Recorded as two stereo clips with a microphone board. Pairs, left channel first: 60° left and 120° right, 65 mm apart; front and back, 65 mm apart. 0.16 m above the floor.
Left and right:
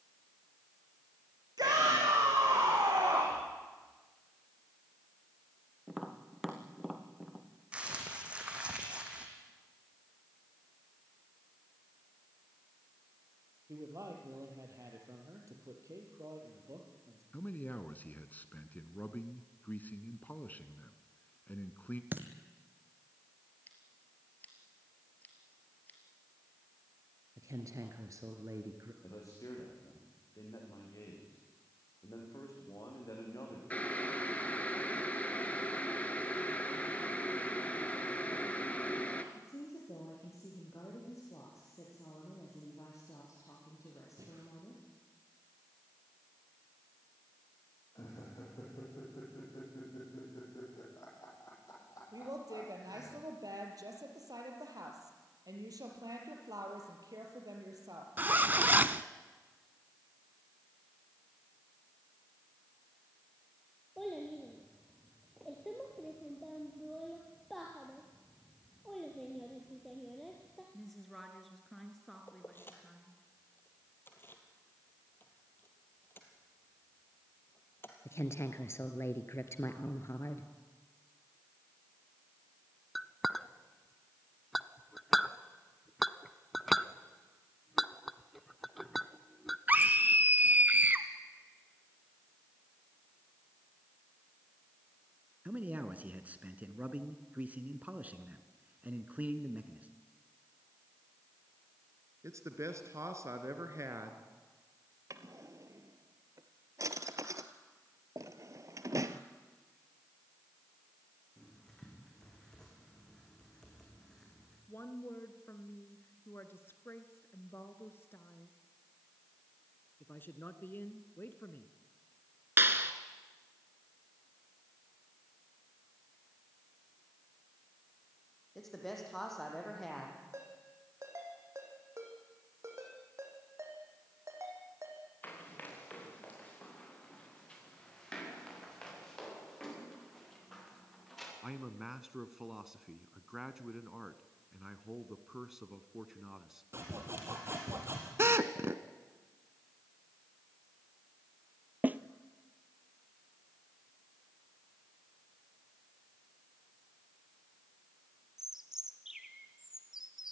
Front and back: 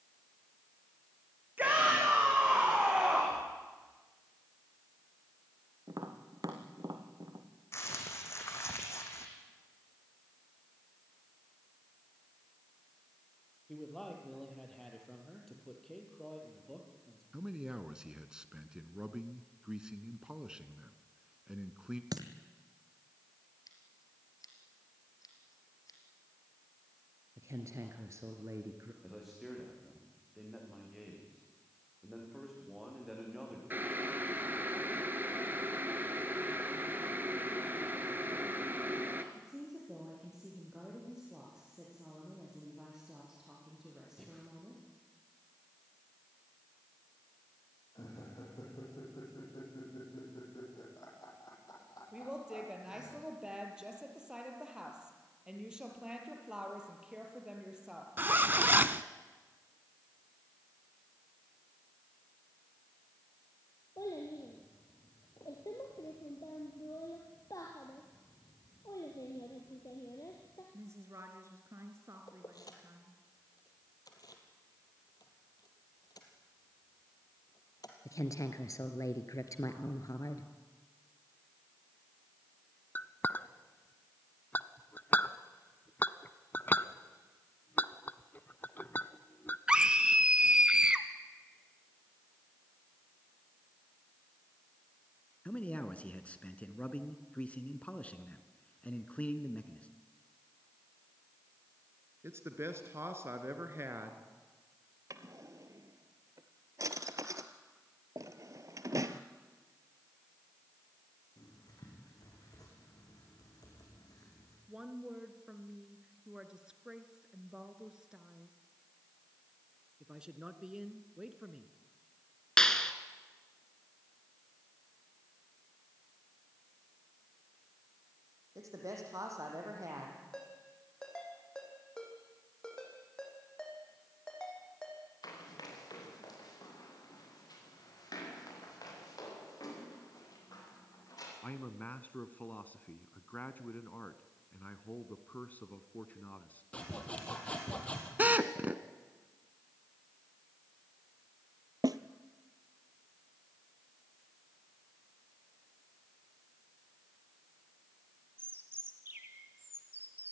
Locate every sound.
1.6 s a shout: 120° right, 8.5 m; by 3.4 s 105° right, 10 m
5.9 s tapping: 155° left, 3 m
7.7 s crumpling: 50° right, 3.5 m
13.7 s a man speaking: 85° right, 5 m
17.3 s a man speaking: 105° left, 1.5 m
22.1 s a dropped coin: straight behind, 1.7 m
23.7 s scissors: straight ahead, 4 m
27.4 s a woman speaking: 145° right, 2.5 m
29.0 s a man speaking: 90° left, 10 m
33.7 s boiling: 125° left, 2 m
39.3 s a woman speaking: 95° left, 6.5 m
44.2 s breathing: 90° right, 6 m
48.0 s laughter: 25° left, 7.5 m
52.1 s a woman speaking: 105° right, 5.5 m
58.2 s a zipper: 155° right, 0.8 m
64.0 s a child speaking: 25° right, 3 m
70.7 s a woman speaking: 145° left, 3 m
72.3 s keys jangling: 5° left, 3 m
78.0 s a woman speaking: 20° left, 2.5 m
83.0 s a clink: 30° right, 0.8 m
89.7 s a scream: 125° right, 1.1 m
95.5 s a man speaking: 65° right, 1.8 m
102.2 s a man speaking: 145° right, 3 m
105.1 s a drawer: 150° right, 1.3 m
111.4 s writing: 20° right, 7 m
114.7 s a woman speaking: 105° left, 2 m
120.0 s a man speaking: 105° left, 1.8 m
122.6 s a clap: 80° right, 1.7 m
128.6 s a man speaking: 145° left, 6.5 m
130.3 s a ringtone: 80° right, 5.5 m
135.2 s running footsteps: straight ahead, 7.5 m; by 141.3 s 25° right, 11.5 m
141.4 s a man speaking: 40° right, 1.3 m
146.7 s sawing: 75° right, 4 m
148.2 s a drill: 135° right, 1.1 m
151.8 s a snare drum: 175° left, 0.8 m
158.4 s a bird: 165° left, 1.4 m